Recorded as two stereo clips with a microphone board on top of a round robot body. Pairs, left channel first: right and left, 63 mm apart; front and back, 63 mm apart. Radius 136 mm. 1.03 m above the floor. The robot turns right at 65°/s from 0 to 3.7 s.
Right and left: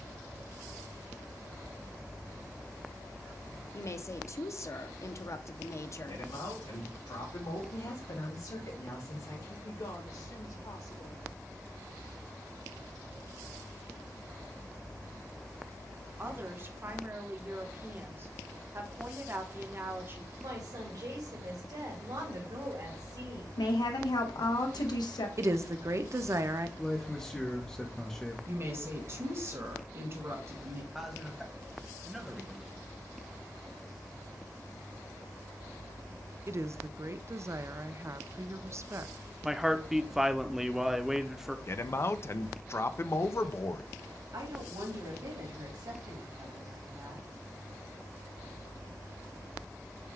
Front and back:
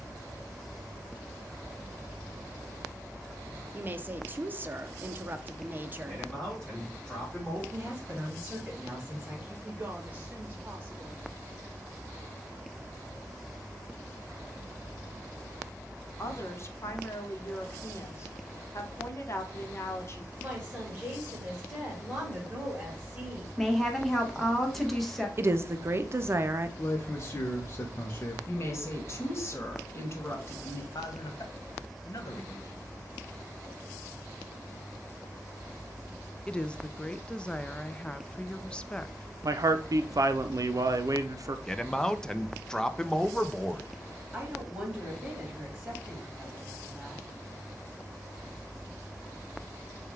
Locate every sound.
3.7 s a woman speaking: 125° right, 0.7 m
6.1 s a man speaking: 75° right, 3 m
7.7 s a woman speaking: 110° right, 2.5 m
9.6 s a woman speaking: 120° right, 1.2 m
16.2 s a woman speaking: 40° left, 1.1 m
20.4 s a woman speaking: 90° left, 2 m
23.6 s a woman speaking: 85° right, 0.8 m
25.4 s a woman speaking: 130° left, 0.6 m
26.8 s a man speaking: 15° right, 0.9 m
28.5 s a woman speaking: 50° left, 2.0 m
30.9 s a man speaking: straight ahead, 1.1 m
36.5 s a woman speaking: 70° left, 0.5 m
39.4 s a man speaking: 175° left, 0.6 m
41.7 s a man speaking: 75° right, 0.6 m
44.3 s a woman speaking: 100° left, 2 m